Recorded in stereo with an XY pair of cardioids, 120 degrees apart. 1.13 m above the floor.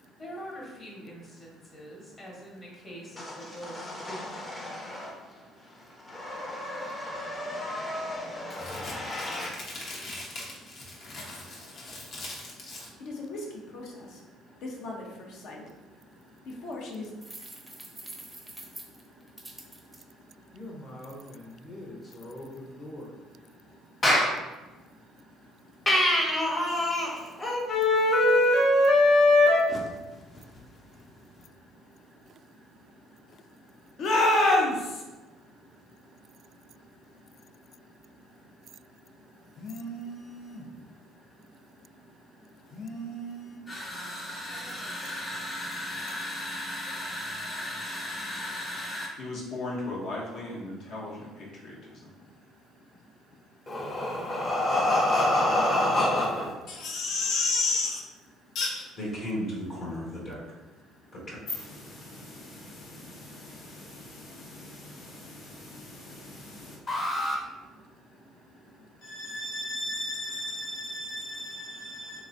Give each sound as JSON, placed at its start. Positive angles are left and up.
{"t": 0.2, "sound": "a woman speaking", "azimuth_deg": 35, "distance_m": 1.2}
{"t": 3.2, "sound": "sawing", "azimuth_deg": 30, "distance_m": 0.7}
{"t": 8.5, "sound": "a crack", "azimuth_deg": 55, "distance_m": 0.9}
{"t": 13.0, "sound": "a woman speaking", "azimuth_deg": 70, "distance_m": 0.9}
{"t": 17.2, "sound": "keys jangling", "azimuth_deg": -10, "distance_m": 0.6}
{"t": 20.5, "sound": "a man speaking", "azimuth_deg": 30, "distance_m": 0.7}
{"t": 24.0, "sound": "a clap", "azimuth_deg": 25, "distance_m": 1.1}
{"t": 25.9, "sound": "a baby crying", "azimuth_deg": 25, "distance_m": 0.9}
{"t": 27.7, "sound": "a flute", "azimuth_deg": 60, "distance_m": 0.7}
{"t": 29.7, "sound": "a bird", "azimuth_deg": 35, "distance_m": 0.5}
{"t": 34.0, "sound": "a shout", "azimuth_deg": 60, "distance_m": 0.7}
{"t": 39.5, "sound": "a phone buzzing", "azimuth_deg": 55, "distance_m": 0.9}
{"t": 43.7, "sound": "crushing", "azimuth_deg": 30, "distance_m": 1.5}
{"t": 49.2, "sound": "a man speaking", "azimuth_deg": 70, "distance_m": 1.2}
{"t": 53.7, "sound": "breathing", "azimuth_deg": 30, "distance_m": 0.8}
{"t": 56.7, "sound": "a baby crying", "azimuth_deg": 65, "distance_m": 0.6}
{"t": 59.0, "sound": "a man speaking", "azimuth_deg": 55, "distance_m": 1.4}
{"t": 61.5, "sound": "a hiss", "azimuth_deg": 65, "distance_m": 0.9}
{"t": 66.9, "sound": "an alarm", "azimuth_deg": 35, "distance_m": 1.0}
{"t": 69.0, "sound": "a violin", "azimuth_deg": 65, "distance_m": 1.1}